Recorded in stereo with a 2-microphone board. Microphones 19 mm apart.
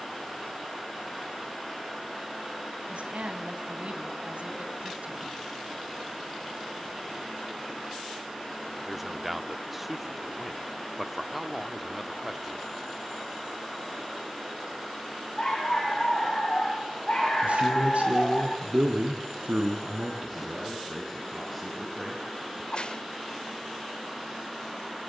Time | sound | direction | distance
2.9 | a woman speaking | 75° right (ahead or behind) | 3.5 m
8.9 | a man speaking | 10° right (ahead or behind) | 0.7 m
15.4 | a dog barking | 30° left (ahead or behind) | 8.5 m
17.4 | a man speaking | 70° right (ahead or behind) | 4.5 m
20.2 | a man speaking | 5° right (ahead or behind) | 6.5 m
22.6 | a crack | 50° left (ahead or behind) | 1.3 m